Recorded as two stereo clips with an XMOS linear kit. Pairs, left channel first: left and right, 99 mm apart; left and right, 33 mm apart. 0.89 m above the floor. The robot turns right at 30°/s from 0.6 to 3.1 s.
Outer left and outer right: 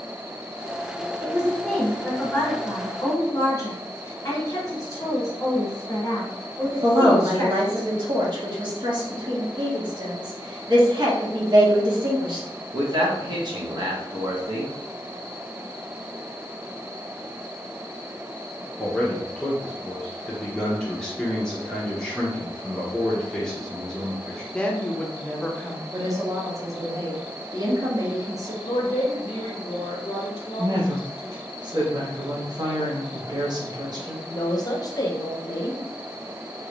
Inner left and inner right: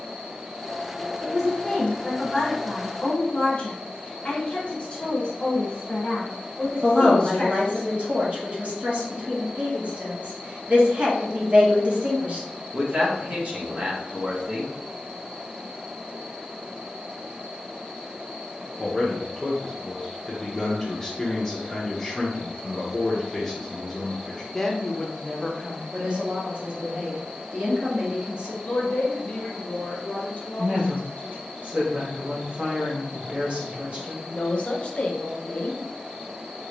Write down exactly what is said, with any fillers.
It was a thing like a butterfly, only larger, and it kept its toes always spread out. Below, by the lights of the torch, which was thrust between the paving stones, this head could be vaguely distinguished. Without hitching, laughed Dorothy. Already, Teufelsbürst had begun to experience a kind of shrinking from the horrid faces in his own picture. Then you would never come. But his allowances were made. The income may be considered. Never, said Magdalene, firing embarrassing question. No such thing, old lady.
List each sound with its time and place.
1.2 s a woman speaking: 15° right, 1.3 m; by 7.8 s 45° left, 1.3 m
6.8 s a woman speaking: 50° right (ahead or behind), 1.2 m
12.7 s a man speaking: 45° right (ahead or behind), 1.2 m
18.8 s a man speaking: 5° left (ahead or behind), 0.8 m
24.5 s a woman speaking: 10° left (ahead or behind), 0.6 m
25.9 s a woman speaking: 35° right (ahead or behind), 0.9 m
28.6 s a woman speaking: 45° left (ahead or behind), 0.8 m
30.6 s a woman speaking: 45° right (ahead or behind), 1.1 m
34.3 s a woman speaking: 40° left (ahead or behind), 0.6 m